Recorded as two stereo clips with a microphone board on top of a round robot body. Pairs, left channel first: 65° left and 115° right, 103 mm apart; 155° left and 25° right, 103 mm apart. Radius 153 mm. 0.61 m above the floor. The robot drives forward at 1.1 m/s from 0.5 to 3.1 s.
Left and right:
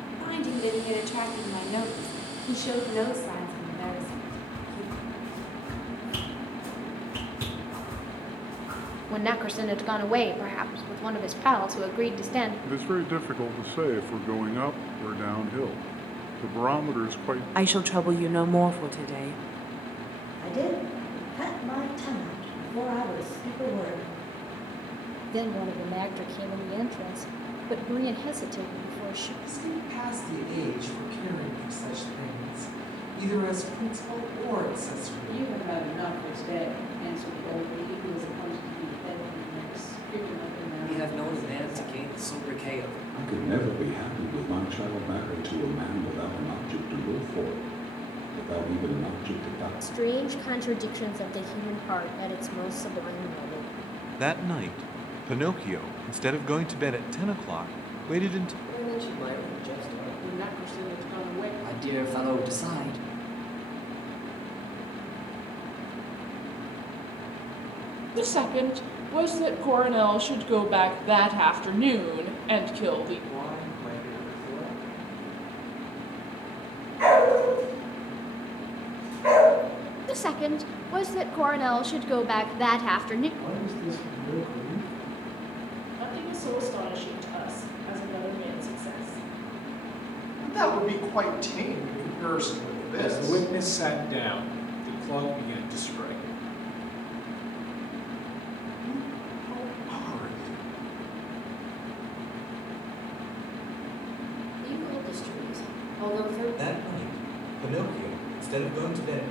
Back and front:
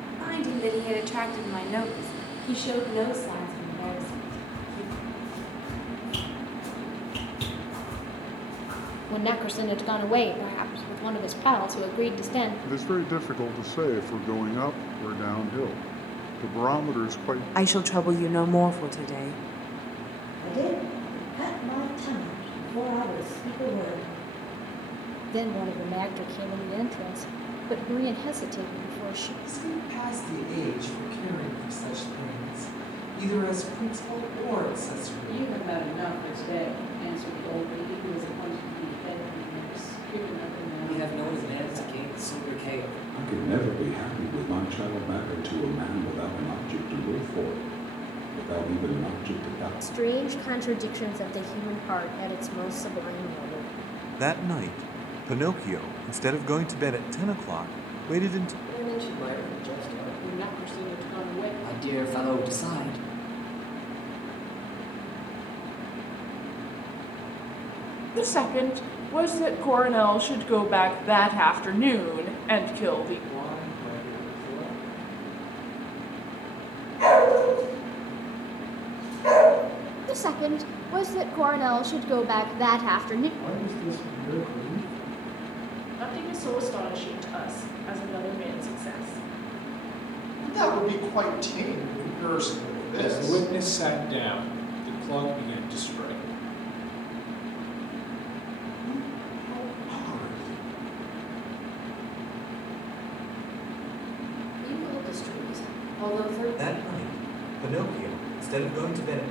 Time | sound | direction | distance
0.2 | a woman speaking | 40° left | 2 m
3.8 | a whoosh | straight behind | 4 m
9.1 | a woman speaking | 170° left | 1.2 m
12.7 | a man speaking | 175° right | 0.6 m
17.6 | a woman speaking | 170° right | 0.6 m
20.3 | a woman speaking | 160° left | 3.5 m
25.3 | a woman speaking | 70° right | 1.1 m
29.4 | a woman speaking | 155° right | 6 m
35.3 | a woman speaking | 175° right | 6 m
40.8 | a man speaking | 150° left | 2.5 m
43.1 | a man speaking | 65° right | 1.6 m
49.8 | a woman speaking | 110° left | 1.1 m
54.2 | a man speaking | 45° right | 0.6 m
58.7 | a man speaking | 115° left | 2.5 m
60.2 | a woman speaking | 170° right | 2 m
61.6 | a man speaking | 160° right | 2.0 m
68.2 | a woman speaking | 135° right | 1.1 m
73.3 | a man speaking | 155° left | 3.5 m
77.0 | a dog barking | 175° left | 4.5 m
80.1 | a woman speaking | 15° right | 0.7 m
83.4 | a man speaking | 135° right | 6 m
86.0 | a woman speaking | 105° right | 2 m
90.4 | a woman speaking | 145° left | 4 m
93.0 | a man speaking | 130° left | 2.5 m
98.8 | a man speaking | 145° left | 3 m
104.6 | a woman speaking | 145° right | 4.5 m
106.6 | a man speaking | 80° right | 3.5 m